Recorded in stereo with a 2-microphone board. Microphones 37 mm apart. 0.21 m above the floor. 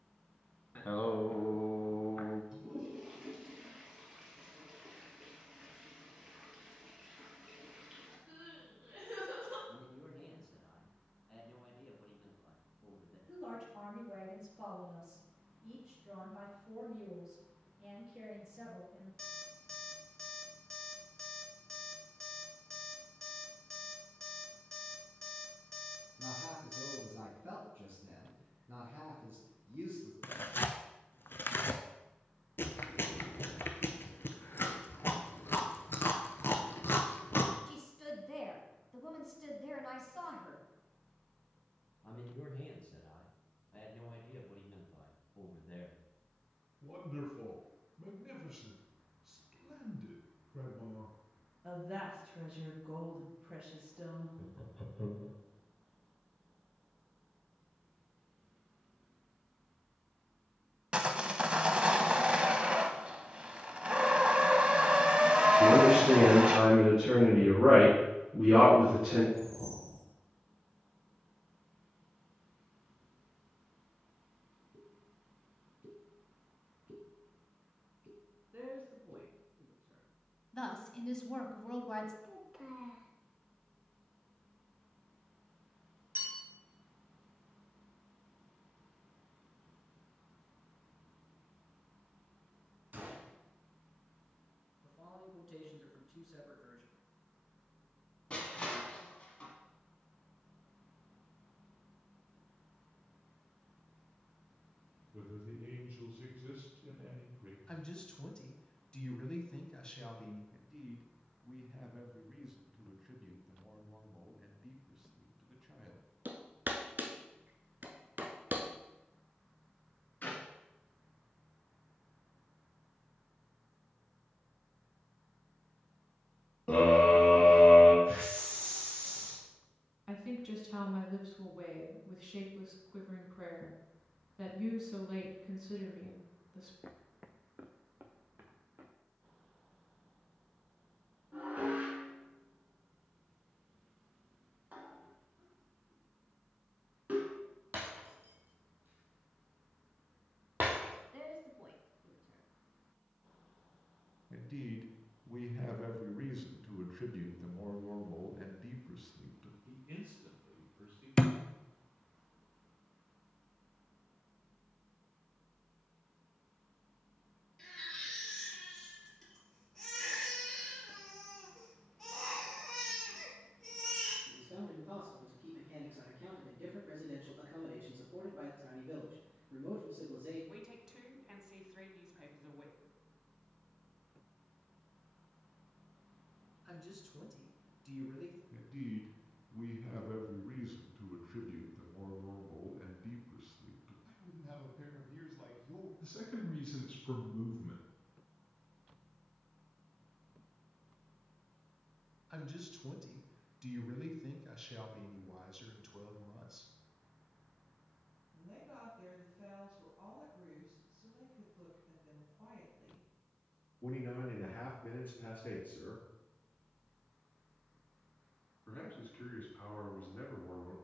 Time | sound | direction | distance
0.8 | singing | 50° left (ahead or behind) | 0.8 m
2.5 | a toilet flushing | 10° right (ahead or behind) | 2.5 m
8.3 | crying | 60° right (ahead or behind) | 4.5 m
9.7 | a man speaking | 10° left (ahead or behind) | 2.5 m
13.3 | a woman speaking | 20° right (ahead or behind) | 4.5 m
19.2 | an alarm clock | 10° left (ahead or behind) | 1.4 m
26.2 | a man speaking | 70° right (ahead or behind) | 4 m
30.2 | tearing paper | 80° left | 0.5 m
32.6 | chewing | 80° left | 0.8 m
37.7 | a woman speaking | 5° left (ahead or behind) | 1.7 m
42.0 | a man speaking | 30° left (ahead or behind) | 1.3 m
46.8 | a man speaking | 10° right (ahead or behind) | 3 m
51.6 | a woman speaking | 25° right (ahead or behind) | 4 m
54.4 | laughter | 5° left (ahead or behind) | 1.0 m
60.9 | sawing | 30° right (ahead or behind) | 0.6 m
65.6 | a man speaking | 15° right (ahead or behind) | 3 m
69.3 | a whoosh | 10° left (ahead or behind) | 1.5 m
74.7 | a pop | 55° right (ahead or behind) | 2 m
78.5 | a woman speaking | 60° right (ahead or behind) | 1.9 m
80.5 | a woman speaking | 20° left (ahead or behind) | 1.1 m
82.2 | a child speaking | 15° right (ahead or behind) | 2 m
86.2 | a bell | 70° right (ahead or behind) | 3 m
92.9 | a gunshot | 55° right (ahead or behind) | 1.4 m
94.8 | a man speaking | 5° right (ahead or behind) | 2.5 m
98.3 | crushing | 30° left (ahead or behind) | 2 m
105.1 | a man speaking | 50° right (ahead or behind) | 4 m
107.7 | a man speaking | 25° left (ahead or behind) | 1.3 m
110.5 | a man speaking | 10° right (ahead or behind) | 1.3 m
116.2 | hammering | 55° right (ahead or behind) | 0.9 m
120.2 | a clap | 55° left (ahead or behind) | 2.5 m
126.7 | a scream | 30° left (ahead or behind) | 1.9 m
128.1 | a hiss | 80° right | 4 m
130.1 | a woman speaking | 10° right (ahead or behind) | 1.7 m
136.8 | footsteps | 20° left (ahead or behind) | 0.9 m
141.3 | dishes clattering | 40° right (ahead or behind) | 1.5 m
147.7 | breaking glass | 65° right (ahead or behind) | 1.9 m
151.1 | a woman speaking | 35° right (ahead or behind) | 1.7 m
154.3 | a man speaking | 5° left (ahead or behind) | 1.2 m
159.7 | a man speaking | 55° right (ahead or behind) | 4 m
161.2 | a thud | 20° left (ahead or behind) | 0.6 m
167.6 | a baby crying | 10° left (ahead or behind) | 2.5 m
174.3 | a man speaking | 65° right (ahead or behind) | 3 m
180.5 | a woman speaking | 15° right (ahead or behind) | 1.5 m
186.7 | a man speaking | centre (ahead or behind) | 2.0 m
188.5 | a man speaking | 5° right (ahead or behind) | 1.5 m
194.1 | a man speaking | 10° right (ahead or behind) | 1.5 m
196.0 | a man speaking | 25° left (ahead or behind) | 1.6 m
202.3 | a man speaking | 10° right (ahead or behind) | 1.0 m
208.3 | a woman speaking | 25° right (ahead or behind) | 2 m
213.8 | a man speaking | 50° left (ahead or behind) | 2.5 m
218.7 | a man speaking | 50° left (ahead or behind) | 2.5 m